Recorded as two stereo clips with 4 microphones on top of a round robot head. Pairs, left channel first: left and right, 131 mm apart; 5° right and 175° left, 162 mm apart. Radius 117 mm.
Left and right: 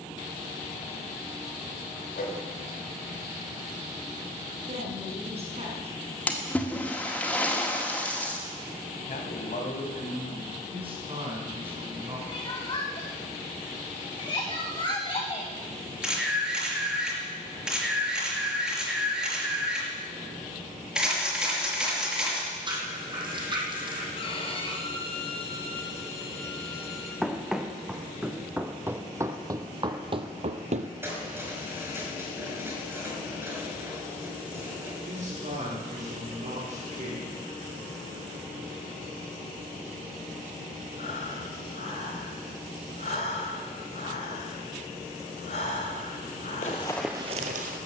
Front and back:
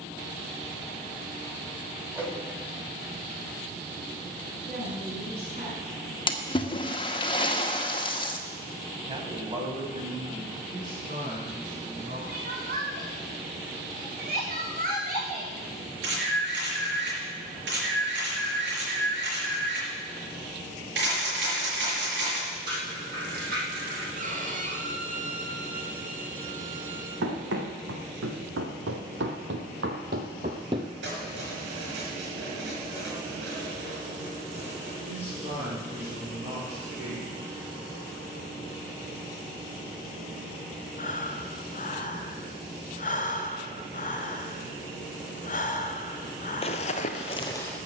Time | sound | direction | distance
2.1 | a whoosh | 95° left | 3.5 m
4.7 | a woman speaking | 130° right | 5.5 m
6.3 | a splash | 20° left | 1.5 m
9.1 | a man speaking | 115° left | 3 m
10.7 | a man speaking | 135° right | 5 m
12.3 | crying | 145° left | 7.5 m
16.0 | a camera shutter | 175° right | 5 m
22.7 | a rattle | 145° right | 3.5 m
24.2 | a violin | 135° left | 2.5 m
27.2 | running footsteps | straight behind | 2 m
31.0 | keys jangling | 165° right | 5.5 m
35.0 | a man speaking | 120° right | 7.5 m
41.0 | breathing | 35° left | 1.5 m
46.6 | running footsteps | 40° left | 0.7 m